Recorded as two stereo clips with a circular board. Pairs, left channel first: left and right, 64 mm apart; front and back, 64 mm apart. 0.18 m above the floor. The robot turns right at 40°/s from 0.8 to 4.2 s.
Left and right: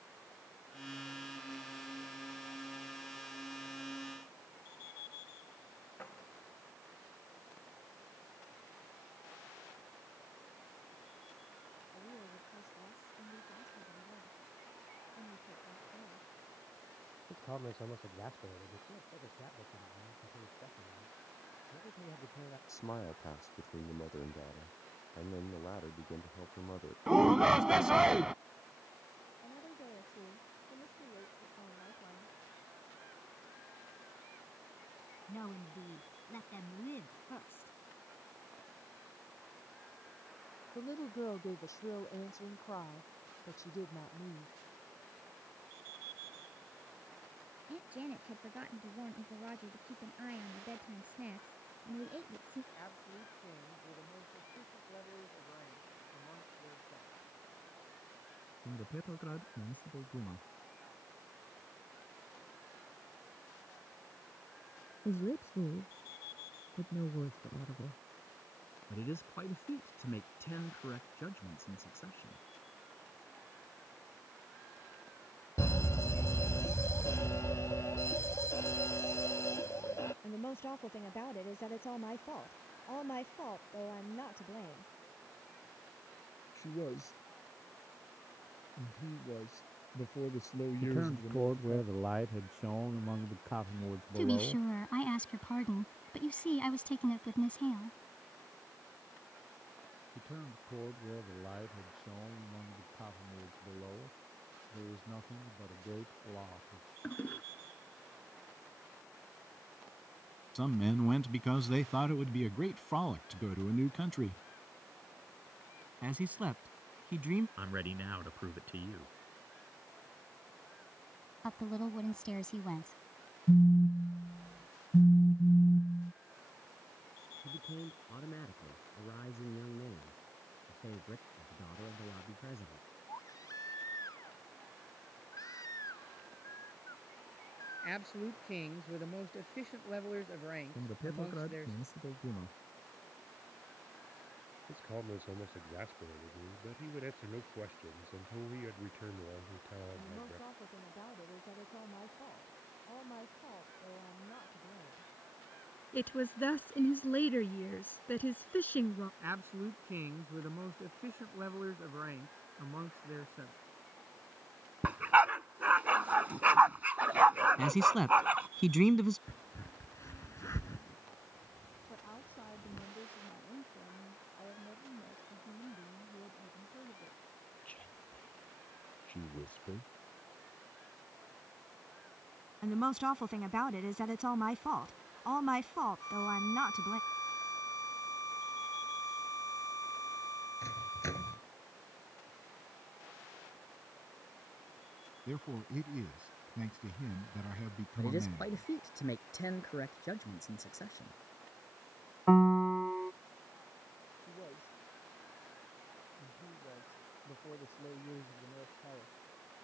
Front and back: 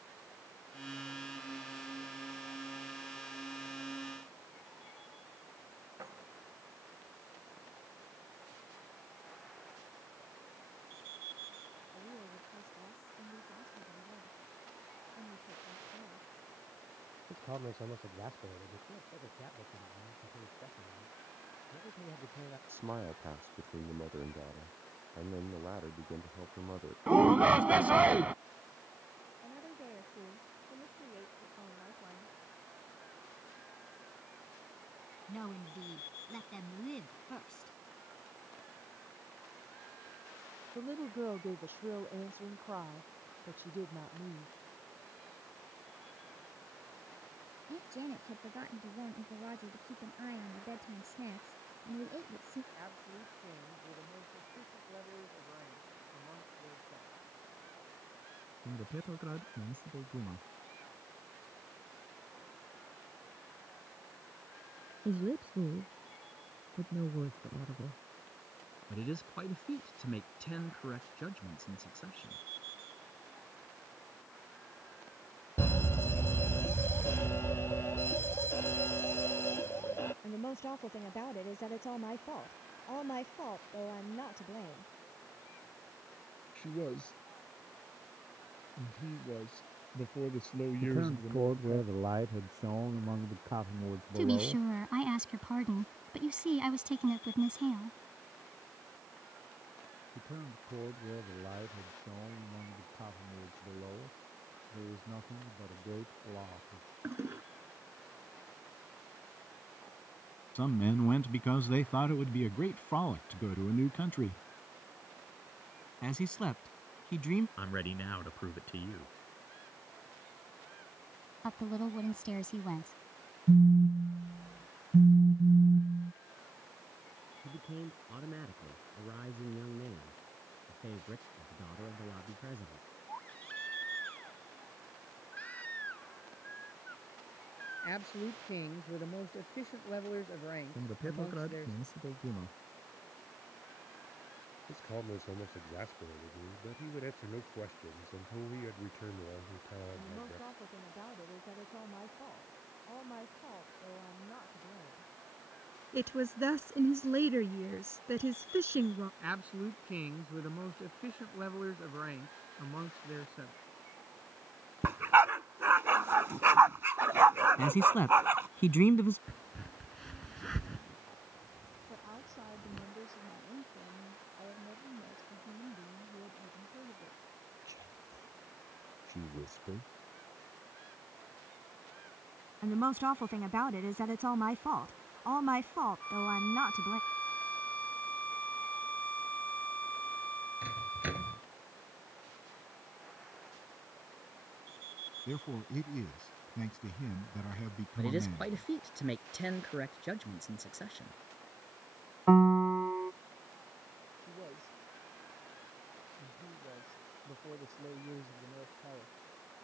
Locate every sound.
6.0 s keys jangling: 150° left
11.9 s a woman speaking: 130° left
17.3 s a man speaking: 170° left
18.9 s a man speaking: 60° left
22.7 s a man speaking: 125° left
27.1 s a shout: 150° right
29.4 s a woman speaking: 110° left
35.3 s a woman speaking: 70° left
40.8 s a woman speaking: 125° left
47.7 s a woman speaking: 155° right
52.7 s a man speaking: 135° left
58.6 s a man speaking: 140° left
65.0 s a woman speaking: 120° left
68.9 s a man speaking: 65° left
75.6 s a fire alarm: 50° left
80.2 s a woman speaking: 40° left
86.5 s a man speaking: 70° left
90.8 s a man speaking: 170° right
94.2 s a woman speaking: 130° left
100.2 s a man speaking: 175° right
107.0 s a toilet flushing: 150° left
110.5 s a man speaking: 5° left
116.0 s a man speaking: 55° right
117.6 s a man speaking: 45° right
121.4 s a woman speaking: 40° left
123.5 s a phone buzzing: 145° left
127.4 s a man speaking: 125° left
133.1 s a baby crying: 65° left
137.8 s a man speaking: straight ahead
140.8 s a man speaking: 75° left
144.7 s a man speaking: 30° right
149.9 s a woman speaking: 70° left
155.9 s a woman speaking: 145° left
159.2 s a man speaking: 120° right
164.8 s a dog barking: 145° right
167.6 s a man speaking: 10° left
169.3 s a crack: 80° left
171.9 s a woman speaking: 150° left
177.7 s a man speaking: 160° left
182.6 s a woman speaking: 160° right
186.0 s a violin: 65° left
190.6 s a microwave: 120° left
195.3 s a man speaking: 55° right
198.0 s a man speaking: 90° left
202.3 s a piano: 165° right
204.2 s a man speaking: 140° left